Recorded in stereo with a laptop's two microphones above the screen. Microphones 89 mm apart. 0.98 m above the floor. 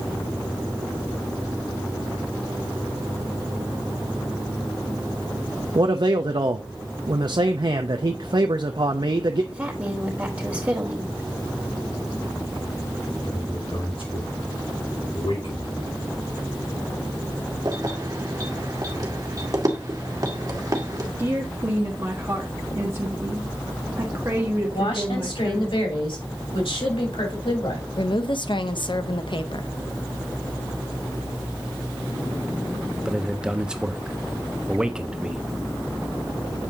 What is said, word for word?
What availed it all, when the same hand that heaped favors upon me, the gi- Fat man went back to his fiddling. Weak. Dear Queen of my heart, answer me. I pray you to wash and strain the berries, which should be perfectly ripe. Remove the string and serve in the paper. But it had done its work, awakened me.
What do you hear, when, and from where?
5.8 s a man speaking: 55° right (ahead or behind), 0.6 m
9.5 s a woman speaking: 15° right (ahead or behind), 3 m
13.2 s a man speaking: 85° left, 5 m
17.6 s keys jangling: 40° right (ahead or behind), 2.0 m
21.2 s a woman speaking: 30° right (ahead or behind), 1.5 m
24.7 s a woman speaking: 75° left (ahead or behind), 2.5 m
28.0 s a woman speaking: 60° left (ahead or behind), 0.7 m
33.0 s a man speaking: 10° right (ahead or behind), 0.5 m